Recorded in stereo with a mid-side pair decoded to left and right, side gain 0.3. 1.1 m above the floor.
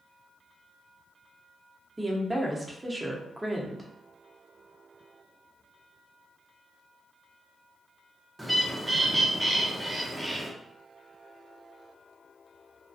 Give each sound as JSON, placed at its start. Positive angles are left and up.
{"t": 2.0, "sound": "a woman speaking", "azimuth_deg": -20, "distance_m": 0.8}
{"t": 8.4, "sound": "a bird", "azimuth_deg": -20, "distance_m": 0.7}